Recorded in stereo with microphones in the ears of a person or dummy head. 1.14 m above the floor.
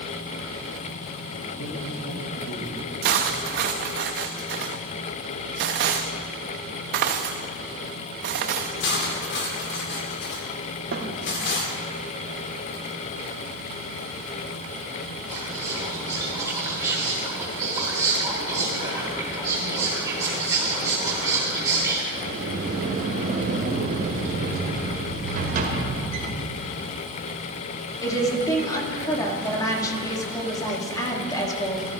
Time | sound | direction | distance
1.6 | a man speaking | 75° left (ahead or behind) | 1.9 m
3.0 | cutlery clinking | 50° right (ahead or behind) | 0.6 m
8.8 | cutlery clinking | 70° left (ahead or behind) | 1.8 m
10.9 | a thud | 60° right (ahead or behind) | 1.3 m
15.3 | whispering | 10° right (ahead or behind) | 3 m
22.1 | a sliding door | 55° right (ahead or behind) | 1.8 m
28.0 | a woman speaking | 20° left (ahead or behind) | 1.7 m